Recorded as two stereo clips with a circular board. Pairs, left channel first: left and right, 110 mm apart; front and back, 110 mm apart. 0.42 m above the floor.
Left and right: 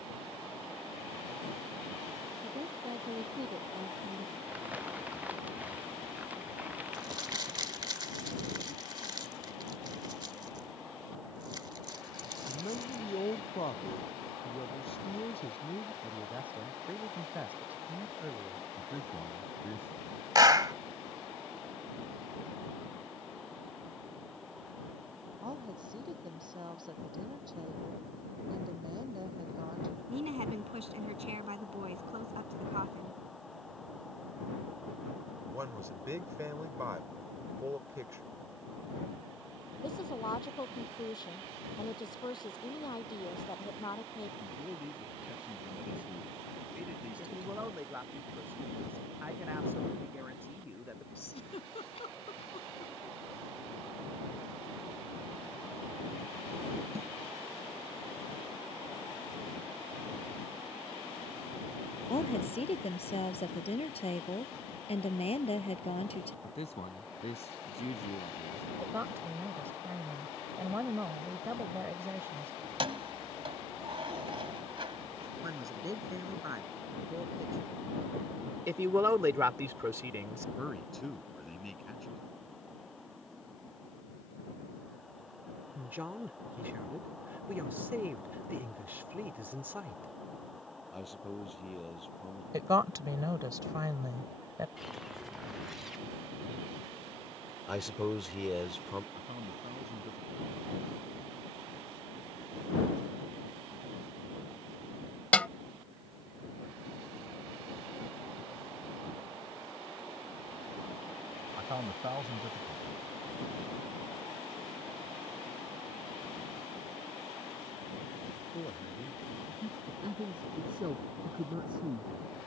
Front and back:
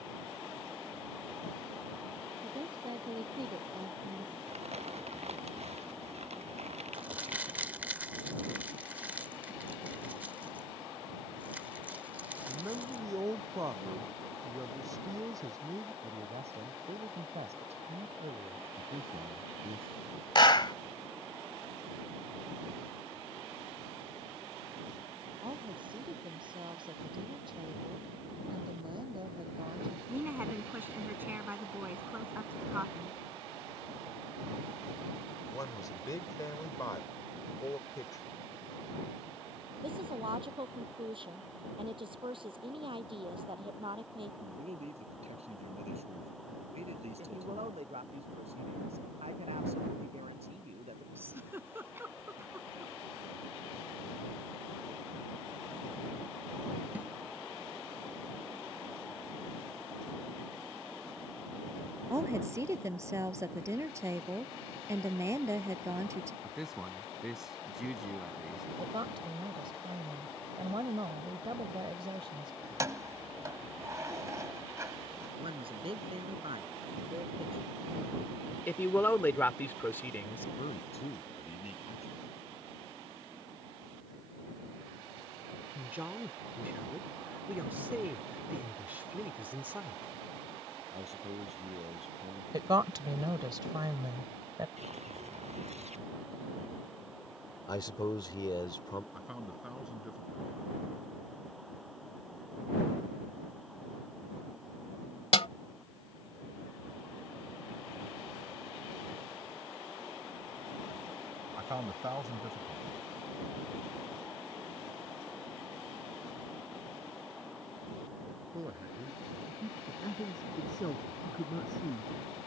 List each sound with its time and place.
2.4 s a woman speaking: 135° right; by 4.4 s 140° right
4.5 s crumpling: 165° right
6.9 s crumpling: 110° right
12.5 s a man speaking: 120° left
16.0 s a man speaking: 165° right
18.8 s a man speaking: 155° left
20.4 s a clap: 40° right
25.4 s a woman speaking: 140° right
30.1 s a woman speaking: 110° right
35.5 s a man speaking: 35° right
39.8 s a woman speaking: 140° left
44.4 s a man speaking: 170° right
47.2 s a woman speaking: 160° right
51.1 s a giggle: 110° left
57.0 s a snare drum: 105° right
62.1 s a woman speaking: 115° left
66.4 s a man speaking: 95° left
68.8 s a woman speaking: 155° right
72.6 s keys jangling: 120° right
75.4 s a man speaking: 150° right
78.7 s a woman speaking: 50° right
80.6 s a man speaking: straight ahead
85.8 s a man speaking: 130° right
90.9 s a man speaking: straight behind
92.5 s a woman speaking: 140° right
94.8 s a whoosh: 175° right
97.7 s a man speaking: 5° right
99.1 s a man speaking: 95° right
105.3 s a snare drum: 15° left
111.6 s a man speaking: 130° right
118.5 s a man speaking: 125° left
119.9 s a man speaking: 50° right